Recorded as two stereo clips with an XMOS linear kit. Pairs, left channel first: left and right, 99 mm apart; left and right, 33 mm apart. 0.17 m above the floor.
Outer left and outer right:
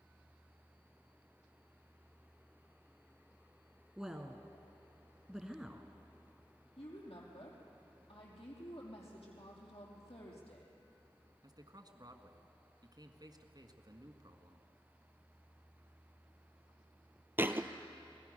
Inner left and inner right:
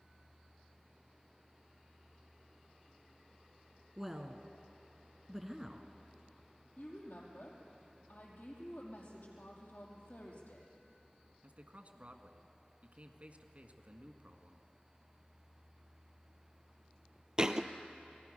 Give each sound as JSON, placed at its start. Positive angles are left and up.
{"t": 4.0, "sound": "a woman speaking", "side_deg": -5, "distance_m": 1.5}
{"t": 6.8, "sound": "a woman speaking", "side_deg": 70, "distance_m": 5.0}
{"t": 11.4, "sound": "a man speaking", "side_deg": -45, "distance_m": 1.7}
{"t": 17.4, "sound": "a thud", "side_deg": -20, "distance_m": 1.0}